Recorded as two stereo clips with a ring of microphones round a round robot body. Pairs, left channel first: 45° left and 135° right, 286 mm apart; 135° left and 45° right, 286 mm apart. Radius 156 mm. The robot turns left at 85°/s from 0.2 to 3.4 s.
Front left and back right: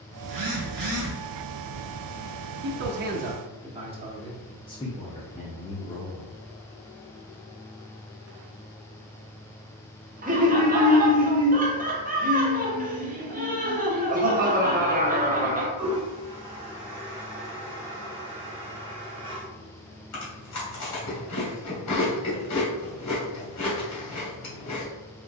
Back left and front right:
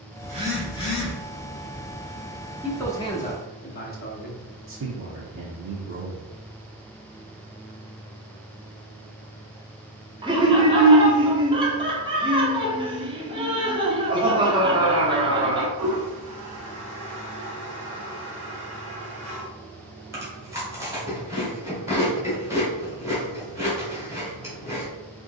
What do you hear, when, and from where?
0.2 s a phone buzzing: 105° right, 1.0 m; by 1.2 s 175° left, 1.0 m
2.6 s a man speaking: 130° right, 0.8 m; by 4.4 s 165° left, 0.8 m
4.7 s a man speaking: 20° right, 0.9 m
10.2 s laughter: 105° right, 1.1 m
15.8 s a toilet flushing: 65° right, 1.6 m
20.1 s chewing: 35° left, 1.9 m